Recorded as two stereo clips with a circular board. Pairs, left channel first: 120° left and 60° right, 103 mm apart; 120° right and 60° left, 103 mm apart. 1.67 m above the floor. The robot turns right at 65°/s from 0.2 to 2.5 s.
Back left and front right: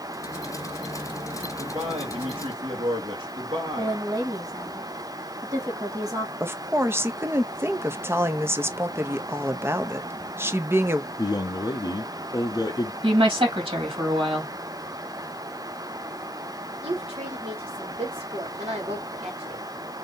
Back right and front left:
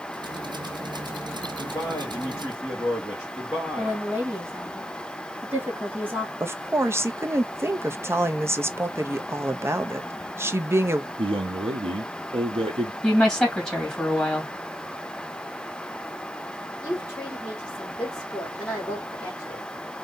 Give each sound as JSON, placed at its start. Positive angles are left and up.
{"t": 1.6, "sound": "a man speaking", "azimuth_deg": -90, "distance_m": 1.3}
{"t": 3.8, "sound": "a woman speaking", "azimuth_deg": -10, "distance_m": 1.3}
{"t": 6.4, "sound": "a woman speaking", "azimuth_deg": 0, "distance_m": 0.5}
{"t": 11.2, "sound": "a man speaking", "azimuth_deg": 65, "distance_m": 0.5}
{"t": 13.0, "sound": "a woman speaking", "azimuth_deg": -35, "distance_m": 2.0}
{"t": 16.8, "sound": "a woman speaking", "azimuth_deg": -35, "distance_m": 1.6}